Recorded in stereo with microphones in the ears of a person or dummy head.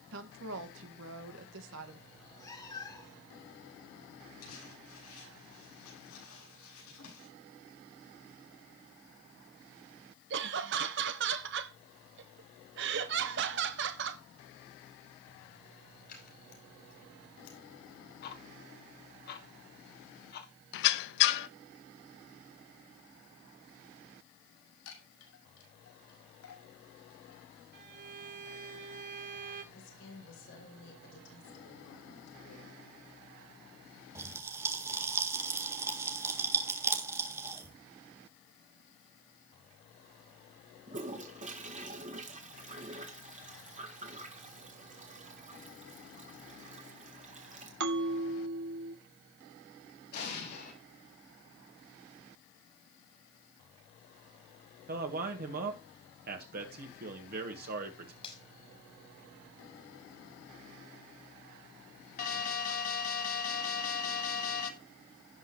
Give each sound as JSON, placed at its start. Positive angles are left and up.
{"t": 0.1, "sound": "a woman speaking", "side_deg": -65, "distance_m": 1.5}
{"t": 2.1, "sound": "a cat meowing", "side_deg": 20, "distance_m": 3.5}
{"t": 4.4, "sound": "crumpling", "side_deg": 75, "distance_m": 9.5}
{"t": 10.3, "sound": "laughter", "side_deg": -55, "distance_m": 0.6}
{"t": 16.1, "sound": "scissors", "side_deg": 50, "distance_m": 6.5}
{"t": 18.2, "sound": "ticking", "side_deg": 55, "distance_m": 1.1}
{"t": 20.7, "sound": "a squeak", "side_deg": 60, "distance_m": 0.7}
{"t": 24.9, "sound": "a chime", "side_deg": 85, "distance_m": 5.5}
{"t": 27.7, "sound": "a violin", "side_deg": -60, "distance_m": 1.2}
{"t": 29.7, "sound": "a woman speaking", "side_deg": 70, "distance_m": 6.0}
{"t": 34.1, "sound": "a pop", "side_deg": -15, "distance_m": 1.6}
{"t": 40.9, "sound": "a toilet flushing", "side_deg": -40, "distance_m": 1.5}
{"t": 47.8, "sound": "a bell", "side_deg": -65, "distance_m": 2.0}
{"t": 50.1, "sound": "an explosion", "side_deg": 50, "distance_m": 6.0}
{"t": 54.9, "sound": "a man speaking", "side_deg": -50, "distance_m": 1.4}
{"t": 58.2, "sound": "a finger snap", "side_deg": 30, "distance_m": 4.5}
{"t": 62.2, "sound": "an alarm", "side_deg": 45, "distance_m": 1.5}